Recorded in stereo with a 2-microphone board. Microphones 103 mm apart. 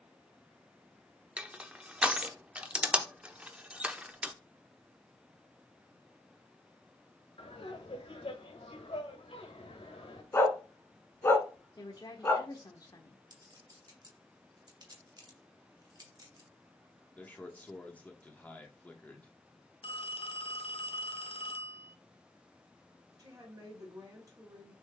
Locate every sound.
1.4 s crushing: 10° right (ahead or behind), 0.6 m
7.4 s laughter: 70° left (ahead or behind), 1.8 m
10.3 s a dog barking: 25° left (ahead or behind), 1.2 m
11.8 s a woman speaking: 40° left (ahead or behind), 1.2 m
13.3 s a clink: 45° right (ahead or behind), 1.1 m
17.2 s a man speaking: 15° left (ahead or behind), 1.0 m
19.8 s a phone ringing: 65° left (ahead or behind), 0.5 m
23.2 s a woman speaking: 35° right (ahead or behind), 2 m